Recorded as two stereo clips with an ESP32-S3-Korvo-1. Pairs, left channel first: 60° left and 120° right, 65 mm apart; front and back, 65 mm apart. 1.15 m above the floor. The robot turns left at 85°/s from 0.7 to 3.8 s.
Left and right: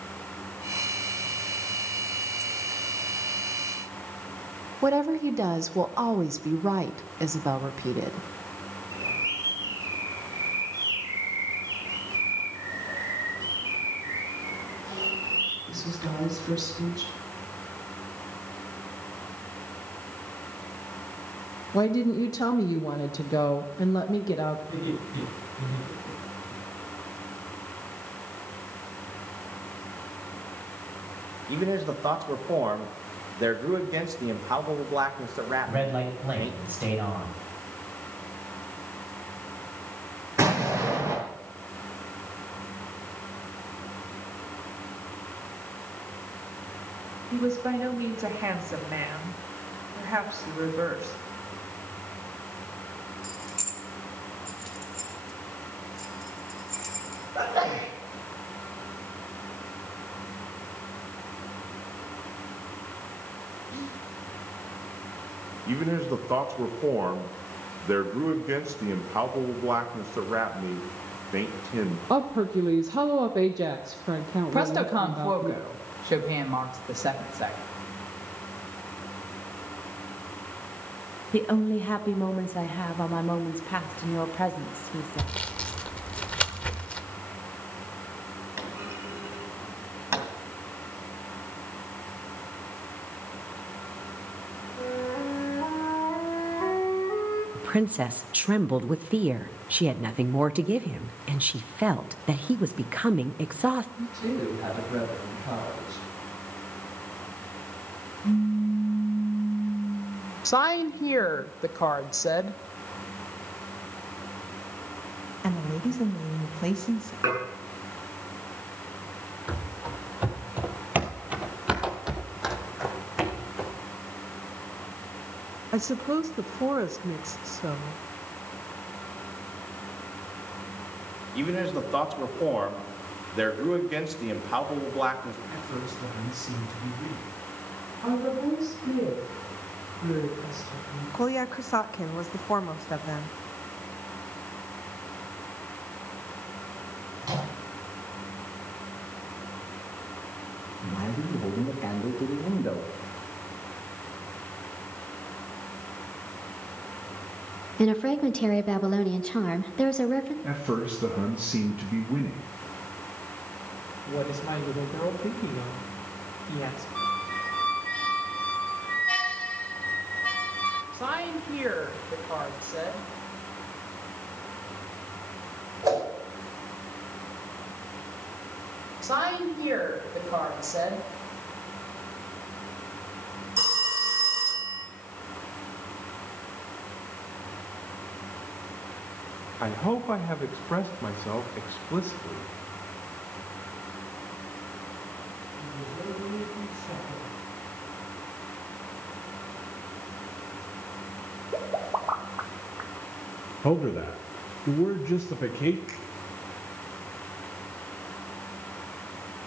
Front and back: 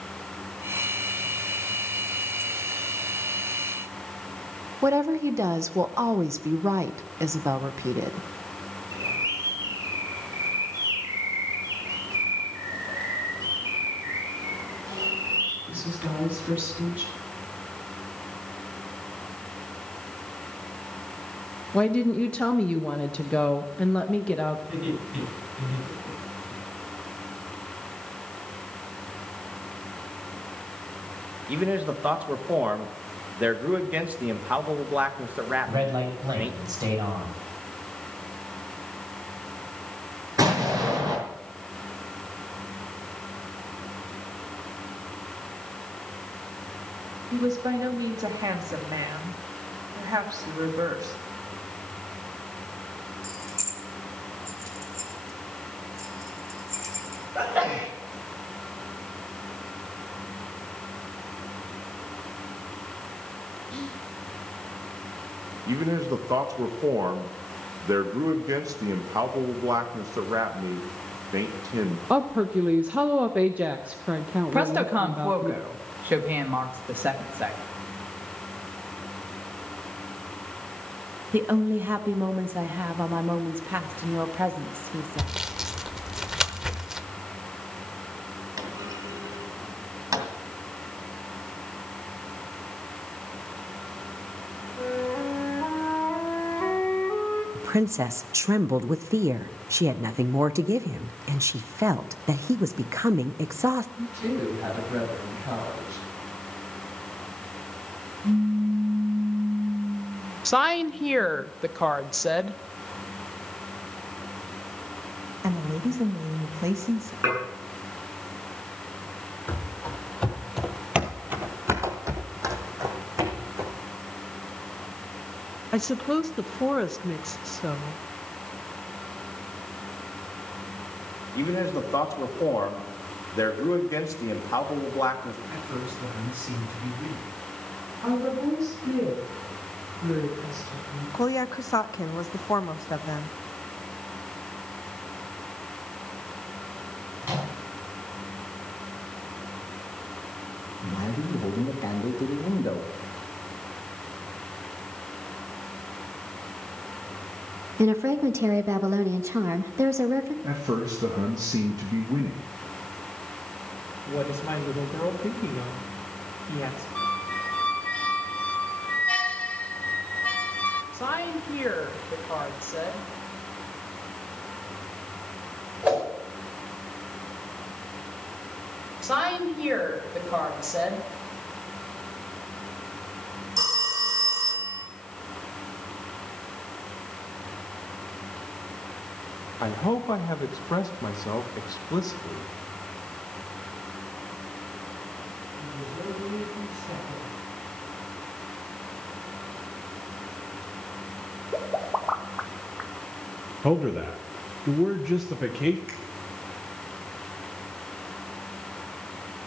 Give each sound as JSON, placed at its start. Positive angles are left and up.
{"t": 4.8, "sound": "a woman speaking", "azimuth_deg": -150, "distance_m": 0.9}
{"t": 8.9, "sound": "a bird", "azimuth_deg": -140, "distance_m": 6.5}
{"t": 15.7, "sound": "a woman speaking", "azimuth_deg": -120, "distance_m": 9.0}
{"t": 21.7, "sound": "a woman speaking", "azimuth_deg": 70, "distance_m": 1.0}
{"t": 24.7, "sound": "laughter", "azimuth_deg": -110, "distance_m": 7.0}
{"t": 31.5, "sound": "a man speaking", "azimuth_deg": -115, "distance_m": 1.4}
{"t": 35.7, "sound": "a man speaking", "azimuth_deg": 180, "distance_m": 6.5}
{"t": 40.4, "sound": "an explosion", "azimuth_deg": -160, "distance_m": 7.0}
{"t": 47.3, "sound": "a woman speaking", "azimuth_deg": -165, "distance_m": 1.8}
{"t": 53.2, "sound": "keys jangling", "azimuth_deg": 145, "distance_m": 4.0}
{"t": 57.4, "sound": "a sneeze", "azimuth_deg": -120, "distance_m": 7.0}
{"t": 63.7, "sound": "whispering", "azimuth_deg": -80, "distance_m": 2.5}
{"t": 65.7, "sound": "a man speaking", "azimuth_deg": -160, "distance_m": 1.3}
{"t": 72.1, "sound": "a woman speaking", "azimuth_deg": -115, "distance_m": 0.8}
{"t": 74.5, "sound": "a woman speaking", "azimuth_deg": -125, "distance_m": 1.8}
{"t": 81.3, "sound": "a woman speaking", "azimuth_deg": 120, "distance_m": 1.2}
{"t": 85.2, "sound": "sawing", "azimuth_deg": 105, "distance_m": 0.9}
{"t": 88.6, "sound": "a clunk", "azimuth_deg": -165, "distance_m": 2.0}
{"t": 94.8, "sound": "a flute", "azimuth_deg": 65, "distance_m": 1.9}
{"t": 97.5, "sound": "a woman speaking", "azimuth_deg": 180, "distance_m": 0.7}
{"t": 104.0, "sound": "a woman speaking", "azimuth_deg": -135, "distance_m": 8.5}
{"t": 108.2, "sound": "a pop", "azimuth_deg": 135, "distance_m": 1.2}
{"t": 110.5, "sound": "a woman speaking", "azimuth_deg": 85, "distance_m": 0.6}
{"t": 115.4, "sound": "a woman speaking", "azimuth_deg": 140, "distance_m": 1.4}
{"t": 117.2, "sound": "dishes clattering", "azimuth_deg": -140, "distance_m": 8.5}
{"t": 119.5, "sound": "running footsteps", "azimuth_deg": -55, "distance_m": 2.0}
{"t": 125.7, "sound": "a woman speaking", "azimuth_deg": -85, "distance_m": 0.8}
{"t": 131.3, "sound": "a man speaking", "azimuth_deg": -35, "distance_m": 2.0}
{"t": 135.5, "sound": "a man speaking", "azimuth_deg": -120, "distance_m": 10.0}
{"t": 138.0, "sound": "a woman speaking", "azimuth_deg": -145, "distance_m": 8.0}
{"t": 141.1, "sound": "a woman speaking", "azimuth_deg": 25, "distance_m": 0.7}
{"t": 147.2, "sound": "a microwave", "azimuth_deg": -130, "distance_m": 8.0}
{"t": 150.8, "sound": "a man speaking", "azimuth_deg": 15, "distance_m": 2.0}
{"t": 157.8, "sound": "a woman speaking", "azimuth_deg": 135, "distance_m": 1.2}
{"t": 160.4, "sound": "a man speaking", "azimuth_deg": 180, "distance_m": 1.8}
{"t": 164.1, "sound": "a woman speaking", "azimuth_deg": 50, "distance_m": 2.0}
{"t": 166.9, "sound": "a squeak", "azimuth_deg": 25, "distance_m": 0.9}
{"t": 170.9, "sound": "a woman speaking", "azimuth_deg": -55, "distance_m": 1.9}
{"t": 175.8, "sound": "a whoosh", "azimuth_deg": -110, "distance_m": 5.0}
{"t": 179.0, "sound": "a woman speaking", "azimuth_deg": -100, "distance_m": 5.0}
{"t": 183.6, "sound": "a phone ringing", "azimuth_deg": -165, "distance_m": 3.0}
{"t": 189.6, "sound": "a man speaking", "azimuth_deg": 5, "distance_m": 1.2}
{"t": 195.6, "sound": "a man speaking", "azimuth_deg": -175, "distance_m": 7.5}
{"t": 201.5, "sound": "a pop", "azimuth_deg": -90, "distance_m": 1.6}
{"t": 203.6, "sound": "a man speaking", "azimuth_deg": 95, "distance_m": 1.0}
{"t": 205.9, "sound": "a finger snap", "azimuth_deg": -125, "distance_m": 5.5}